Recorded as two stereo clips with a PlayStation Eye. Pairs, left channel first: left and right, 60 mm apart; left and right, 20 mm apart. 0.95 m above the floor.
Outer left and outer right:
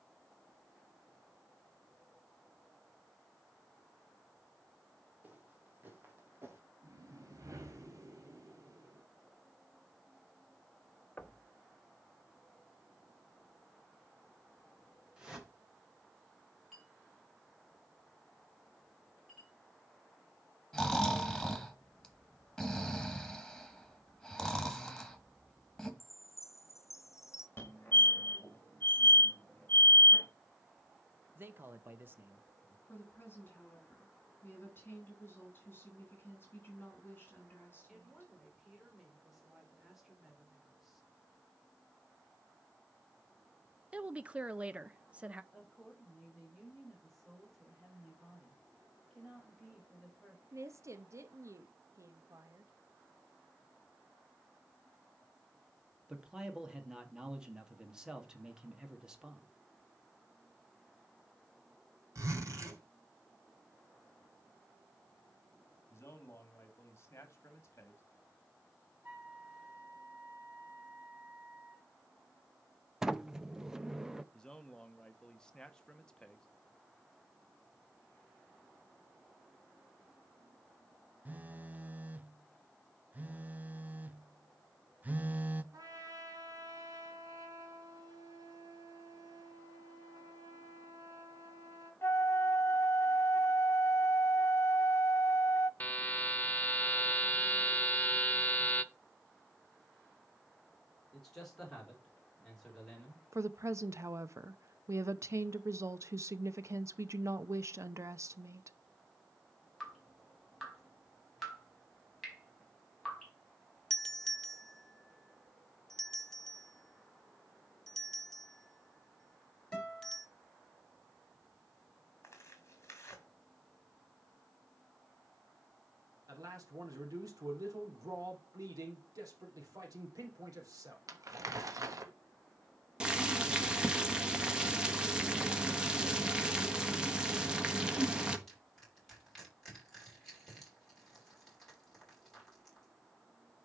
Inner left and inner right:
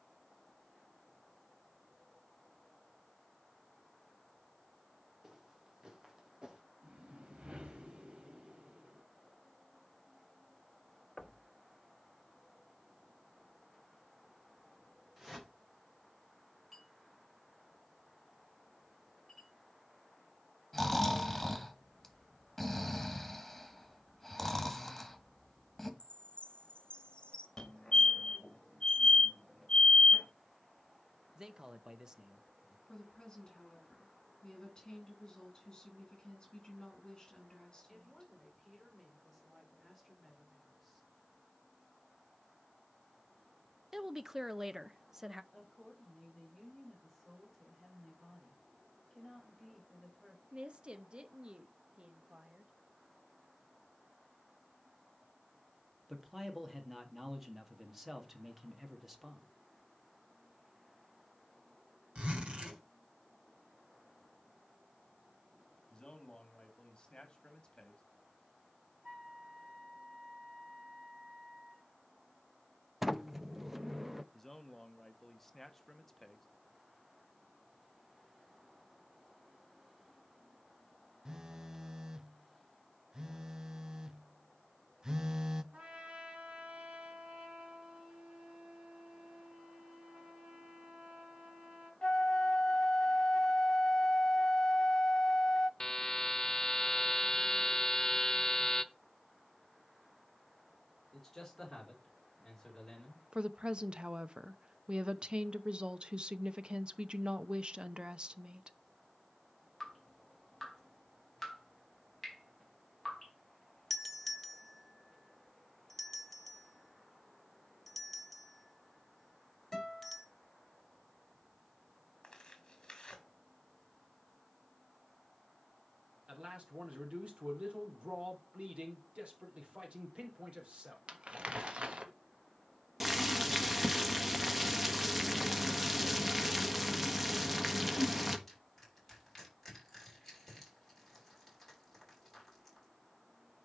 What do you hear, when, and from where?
5.2 s footsteps: 30° right (ahead or behind), 2.5 m; by 6.6 s 45° right (ahead or behind), 2.5 m
6.8 s a whoosh: 65° right (ahead or behind), 1.6 m
11.2 s knocking: 30° left (ahead or behind), 0.9 m
15.2 s a whoosh: 15° right (ahead or behind), 3.5 m
16.7 s a clink: centre (ahead or behind), 6 m
20.7 s snoring: 5° left (ahead or behind), 1.9 m
26.0 s a chime: 55° left (ahead or behind), 0.7 m
27.6 s a fire alarm: 30° left (ahead or behind), 3.5 m
31.4 s a man speaking: 35° right (ahead or behind), 1.1 m
32.9 s a woman speaking: 35° left (ahead or behind), 5.5 m
37.9 s a woman speaking: 5° right (ahead or behind), 4 m
43.9 s a woman speaking: 20° right (ahead or behind), 0.6 m
45.5 s a woman speaking: centre (ahead or behind), 5 m
50.5 s a woman speaking: 55° right (ahead or behind), 1.0 m
56.1 s a man speaking: 10° right (ahead or behind), 1.9 m
62.1 s a zipper: 60° right (ahead or behind), 3.5 m
65.9 s a man speaking: 45° left (ahead or behind), 2.5 m
69.0 s a flute: 20° right (ahead or behind), 3.5 m
73.0 s a sliding door: 10° right (ahead or behind), 0.5 m
74.3 s a man speaking: 15° left (ahead or behind), 1.1 m
81.2 s a phone buzzing: 30° right (ahead or behind), 0.5 m
85.7 s a trumpet: 80° right, 3.5 m
92.0 s a flute: 40° left (ahead or behind), 0.6 m
95.8 s a buzzer: 30° left (ahead or behind), 0.7 m
101.1 s a man speaking: 10° left (ahead or behind), 3 m
103.3 s a woman speaking: 55° right (ahead or behind), 0.7 m
109.8 s dripping: 5° left (ahead or behind), 4.5 m
113.9 s a doorbell: 10° left (ahead or behind), 0.9 m
119.7 s a guitar: 15° left (ahead or behind), 5 m
122.2 s tearing paper: 45° left (ahead or behind), 2.5 m
126.3 s a man speaking: 75° right (ahead or behind), 3 m
131.1 s crumpling: 65° right (ahead or behind), 1.2 m
133.0 s boiling: 15° right (ahead or behind), 1.3 m
138.5 s crushing: 10° left (ahead or behind), 6 m